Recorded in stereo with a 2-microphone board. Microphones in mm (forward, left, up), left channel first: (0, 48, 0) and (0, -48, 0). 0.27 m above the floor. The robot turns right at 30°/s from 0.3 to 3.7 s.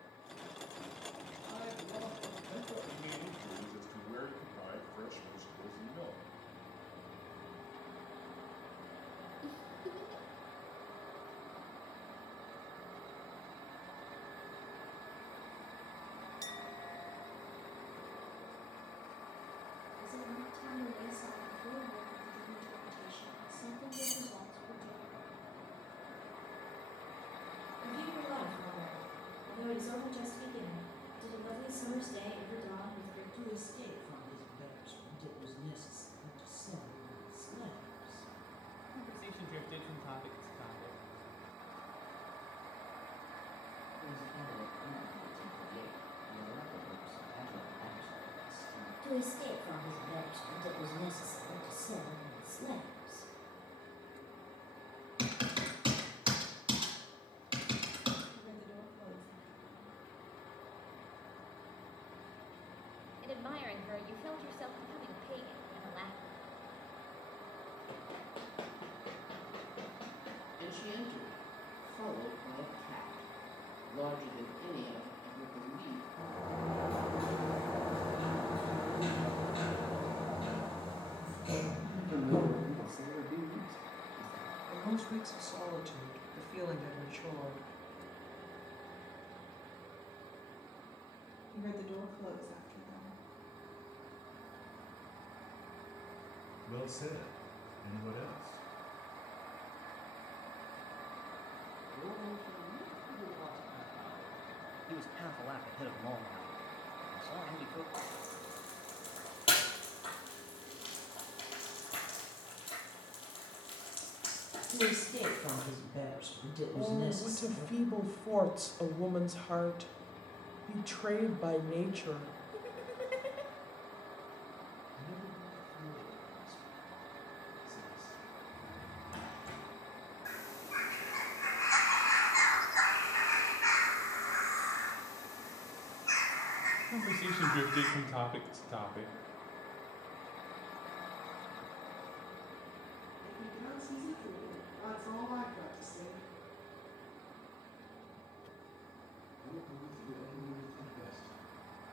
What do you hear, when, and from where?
1.4 s a man speaking: 5° left, 4.5 m; by 2.9 s 50° left, 4.5 m
2.9 s a man speaking: 40° left (ahead or behind), 1.5 m
9.4 s a giggle: 60° right (ahead or behind), 1.0 m
16.4 s a clink: 40° left (ahead or behind), 0.9 m
20.0 s a woman speaking: 55° left (ahead or behind), 4 m
23.9 s cutlery clinking: 5° left (ahead or behind), 1.0 m
27.8 s a woman speaking: 65° left (ahead or behind), 5 m
33.3 s a woman speaking: 75° left (ahead or behind), 4 m
38.9 s a man speaking: 20° left (ahead or behind), 1.0 m
44.0 s a man speaking: 60° left (ahead or behind), 5.5 m
49.0 s a woman speaking: 55° left (ahead or behind), 5 m
55.2 s typing on a keyboard: 65° right (ahead or behind), 2.0 m
58.4 s a woman speaking: 55° left (ahead or behind), 4.5 m
63.2 s a woman speaking: 10° right (ahead or behind), 1.0 m
67.9 s running footsteps: 75° left (ahead or behind), 1.3 m; by 70.4 s 65° left (ahead or behind), 3 m
70.6 s a woman speaking: 30° left (ahead or behind), 3.5 m
76.2 s a sliding door: 70° left (ahead or behind), 4.5 m
81.8 s a man speaking: 50° right (ahead or behind), 2.5 m
84.7 s a woman speaking: 5° right (ahead or behind), 1.6 m
91.5 s a woman speaking: 35° left (ahead or behind), 4 m
96.7 s a man speaking: 30° left (ahead or behind), 1.7 m
101.9 s a man speaking: 55° right (ahead or behind), 2 m
104.9 s a man speaking: 10° left (ahead or behind), 1.0 m
107.9 s frying: 70° left (ahead or behind), 3 m
114.7 s a woman speaking: 35° left (ahead or behind), 5 m
116.8 s a woman speaking: centre (ahead or behind), 1.0 m
122.5 s laughter: 15° left (ahead or behind), 1.3 m
125.0 s a man speaking: 10° left (ahead or behind), 2.5 m
128.5 s a drawer: 80° left, 3.5 m
130.2 s a bird: 35° left (ahead or behind), 1.6 m
136.9 s a man speaking: centre (ahead or behind), 1.0 m
143.2 s a woman speaking: 65° left (ahead or behind), 2.5 m
149.4 s a man speaking: 10° left (ahead or behind), 3 m